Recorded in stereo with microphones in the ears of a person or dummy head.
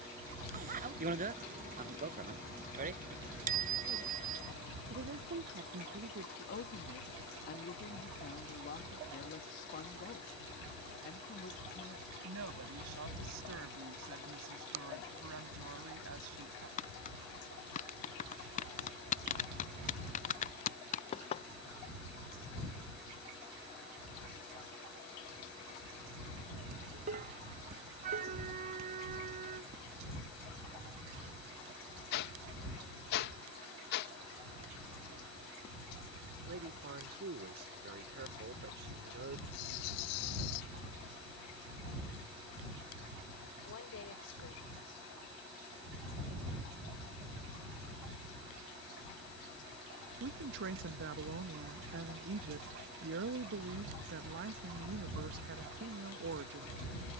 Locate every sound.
0.5 s a bicycle bell: 45° right (ahead or behind)
4.9 s a woman speaking: 55° right (ahead or behind)
6.4 s a woman speaking: 55° left (ahead or behind)
12.2 s a woman speaking: 85° right
16.8 s tapping: 40° left (ahead or behind)
21.1 s knocking: 30° left (ahead or behind)
26.7 s dishes clattering: 45° right (ahead or behind)
28.0 s a flute: 50° right (ahead or behind)
32.1 s a whoosh: 70° left (ahead or behind)
36.5 s a man speaking: 60° right (ahead or behind)
39.5 s a rattle: 60° left (ahead or behind)
43.7 s a woman speaking: 85° left
50.2 s a woman speaking: 70° right (ahead or behind)